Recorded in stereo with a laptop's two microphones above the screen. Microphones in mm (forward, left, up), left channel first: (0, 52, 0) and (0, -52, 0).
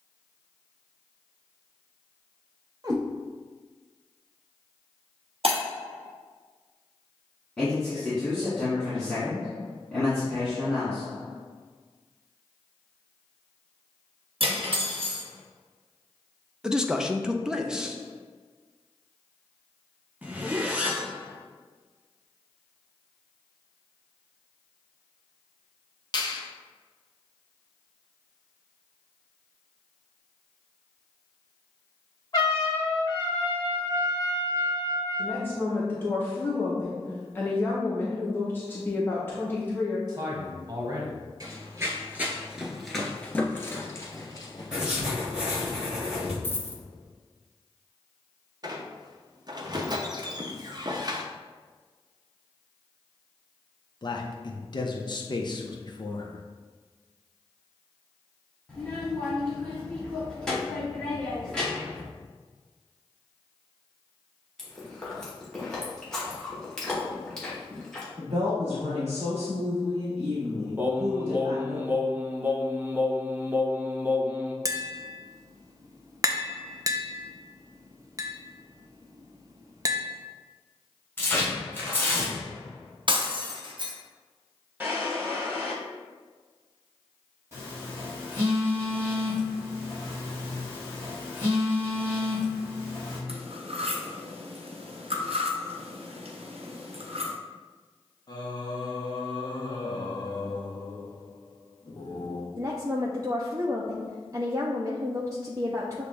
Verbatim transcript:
eighteen sixty-two, September twenty-second, emancipation announced. The discussion took place. The next moment, the door flew open, and a young woman who looked to be about twenty-three or tired already. Black and desert space was before her. No one can speak up to the players. The belt was running so smoothly and evenly. Boom, boom, boom, boom, boom, boom, boom. The next moment, the door flew open, and a young woman who looked to be about twenty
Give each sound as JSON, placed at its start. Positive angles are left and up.
{"t": 2.8, "sound": "a cat meowing", "side_deg": -35, "distance_m": 0.8}
{"t": 5.4, "sound": "breaking glass", "side_deg": -65, "distance_m": 0.9}
{"t": 7.6, "sound": "a man speaking", "side_deg": 5, "distance_m": 1.6}
{"t": 14.4, "sound": "cutlery clinking", "side_deg": -65, "distance_m": 0.9}
{"t": 16.6, "sound": "a man speaking", "side_deg": -5, "distance_m": 0.5}
{"t": 20.2, "sound": "a zipper", "side_deg": -15, "distance_m": 0.7}
{"t": 26.1, "sound": "a finger snap", "side_deg": 45, "distance_m": 0.7}
{"t": 32.3, "sound": "a trumpet", "side_deg": 40, "distance_m": 1.6}
{"t": 35.2, "sound": "a woman speaking", "side_deg": 20, "distance_m": 0.7}
{"t": 40.1, "sound": "a man speaking", "side_deg": -30, "distance_m": 1.2}
{"t": 41.4, "sound": "running footsteps", "side_deg": -35, "distance_m": 1.3}
{"t": 44.7, "sound": "writing", "side_deg": -10, "distance_m": 1.6}
{"t": 46.4, "sound": "a dropped coin", "side_deg": 20, "distance_m": 0.5}
{"t": 48.6, "sound": "a squeak", "side_deg": -40, "distance_m": 0.5}
{"t": 54.0, "sound": "a man speaking", "side_deg": 45, "distance_m": 0.8}
{"t": 58.7, "sound": "a child speaking", "side_deg": 5, "distance_m": 1.4}
{"t": 64.6, "sound": "chewing", "side_deg": 5, "distance_m": 1.0}
{"t": 68.2, "sound": "a woman speaking", "side_deg": -45, "distance_m": 1.3}
{"t": 70.8, "sound": "singing", "side_deg": -15, "distance_m": 0.5}
{"t": 74.7, "sound": "tapping", "side_deg": -30, "distance_m": 0.6}
{"t": 81.2, "sound": "tearing paper", "side_deg": 20, "distance_m": 1.3}
{"t": 83.1, "sound": "breaking glass", "side_deg": -50, "distance_m": 0.6}
{"t": 84.8, "sound": "a drawer", "side_deg": -20, "distance_m": 1.4}
{"t": 87.5, "sound": "a phone buzzing", "side_deg": -25, "distance_m": 1.4}
{"t": 93.3, "sound": "cutlery clinking", "side_deg": -65, "distance_m": 0.7}
{"t": 98.3, "sound": "singing", "side_deg": 40, "distance_m": 0.8}
{"t": 102.6, "sound": "a woman speaking", "side_deg": -30, "distance_m": 0.5}